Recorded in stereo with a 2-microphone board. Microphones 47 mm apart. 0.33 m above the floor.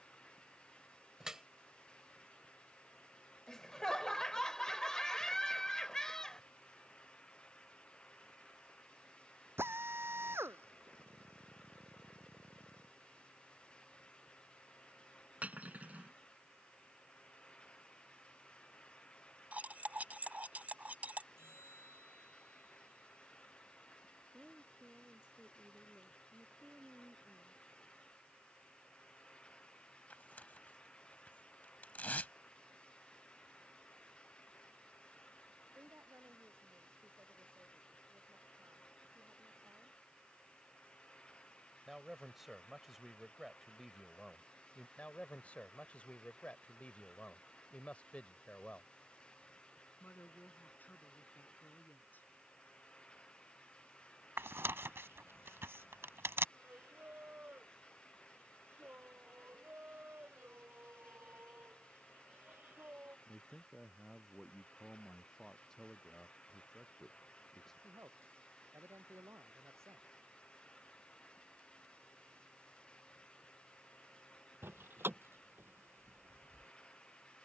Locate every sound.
1.2 s dripping: 10° right (ahead or behind)
3.5 s laughter: 15° left (ahead or behind)
9.6 s a drill: 60° right (ahead or behind)
15.4 s cutlery clinking: 35° right (ahead or behind)
19.5 s cutlery clinking: 35° right (ahead or behind)
21.4 s a bell: 60° right (ahead or behind)
24.3 s a woman speaking: 20° right (ahead or behind)
30.1 s tearing paper: 35° left (ahead or behind)
35.8 s a woman speaking: 55° right (ahead or behind)
41.9 s a man speaking: 5° right (ahead or behind)
45.0 s a man speaking: 30° left (ahead or behind)
50.0 s a woman speaking: 40° left (ahead or behind)
54.4 s tearing paper: 65° right (ahead or behind)
56.5 s singing: 45° right (ahead or behind)
63.3 s a man speaking: 10° left (ahead or behind)
67.8 s a man speaking: 85° right
74.6 s a door slam: 55° right (ahead or behind)